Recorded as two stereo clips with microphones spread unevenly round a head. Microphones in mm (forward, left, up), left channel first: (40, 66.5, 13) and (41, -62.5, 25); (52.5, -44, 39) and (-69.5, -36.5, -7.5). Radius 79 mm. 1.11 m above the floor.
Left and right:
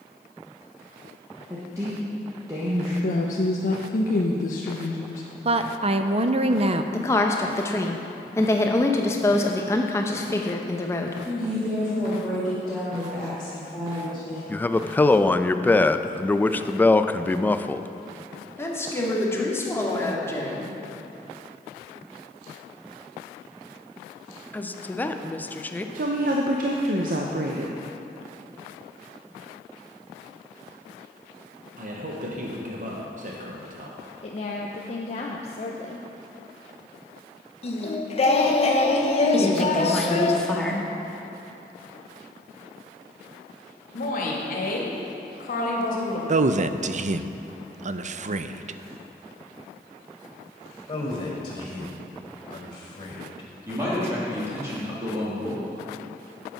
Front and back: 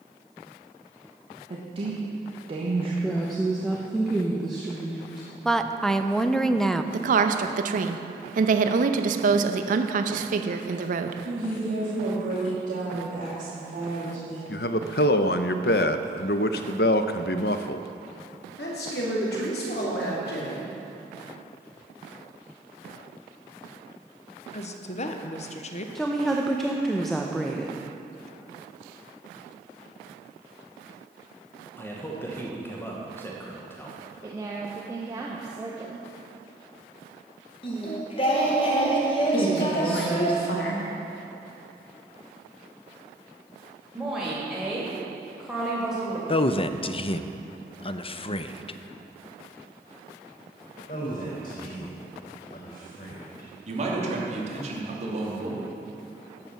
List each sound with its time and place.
1.5 s a woman speaking: 160° right, 1.4 m
3.0 s a woman speaking: 95° left, 0.8 m
5.5 s a woman speaking: 115° right, 0.6 m
6.9 s a woman speaking: 165° left, 0.8 m
11.2 s a woman speaking: straight behind, 2.5 m
14.5 s a man speaking: 15° left, 0.5 m
18.6 s a man speaking: 20° left, 2.5 m
24.5 s a woman speaking: 30° left, 0.7 m
25.9 s a woman speaking: 100° right, 0.8 m
31.8 s a man speaking: 90° right, 1.3 m
34.2 s a woman speaking: 125° left, 0.7 m
37.6 s singing: 60° left, 1.1 m
39.3 s a woman speaking: 5° left, 1.9 m
43.9 s a woman speaking: 95° left, 2.5 m
46.3 s a man speaking: 55° right, 0.6 m
50.9 s a man speaking: 35° left, 4.5 m
53.6 s a man speaking: 165° right, 2.5 m